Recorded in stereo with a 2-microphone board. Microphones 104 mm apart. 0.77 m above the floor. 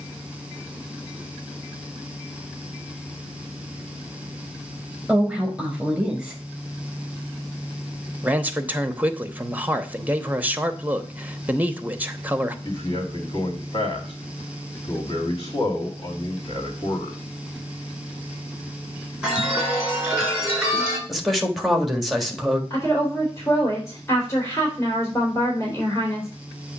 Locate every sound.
5.1 s a woman speaking: 5° right (ahead or behind), 3.5 m
8.2 s a man speaking: 15° right (ahead or behind), 0.8 m
12.7 s a man speaking: 55° left (ahead or behind), 2.5 m
19.2 s a chime: 5° right (ahead or behind), 3.5 m
21.1 s a man speaking: centre (ahead or behind), 1.5 m
22.7 s a woman speaking: 25° left (ahead or behind), 3 m